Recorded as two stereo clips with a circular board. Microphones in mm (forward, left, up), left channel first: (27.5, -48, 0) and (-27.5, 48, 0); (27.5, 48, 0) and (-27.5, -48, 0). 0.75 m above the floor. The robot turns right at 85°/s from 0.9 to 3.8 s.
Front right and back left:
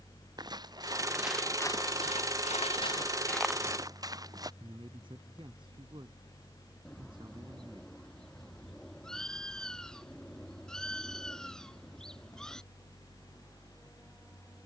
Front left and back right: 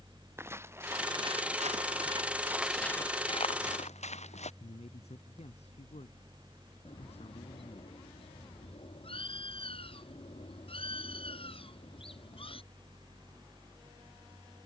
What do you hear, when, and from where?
0.4 s footsteps: 170° left; by 4.5 s 65° left
4.6 s a man speaking: 75° left
6.8 s a bird: 25° left